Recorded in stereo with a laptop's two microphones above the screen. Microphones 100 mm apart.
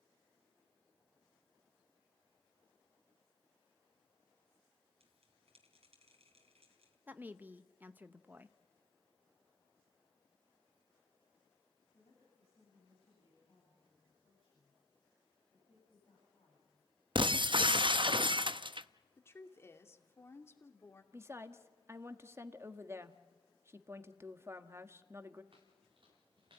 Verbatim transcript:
"That may be," answered the boy. The truth is, Florence was born... Besides, I want to send over there. She pointed to a farmhouse, not a gr...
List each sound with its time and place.
5.0 s a bell: 85° right, 3.5 m
7.1 s a woman speaking: 20° right (ahead or behind), 0.7 m
11.9 s a woman speaking: 45° left (ahead or behind), 8.5 m
17.1 s breaking glass: 55° right (ahead or behind), 0.7 m
19.2 s a woman speaking: 25° left (ahead or behind), 2.5 m
21.1 s a woman speaking: 25° right (ahead or behind), 1.8 m
25.5 s footsteps: 55° right (ahead or behind), 6 m; by 26.6 s 50° right (ahead or behind), 6.5 m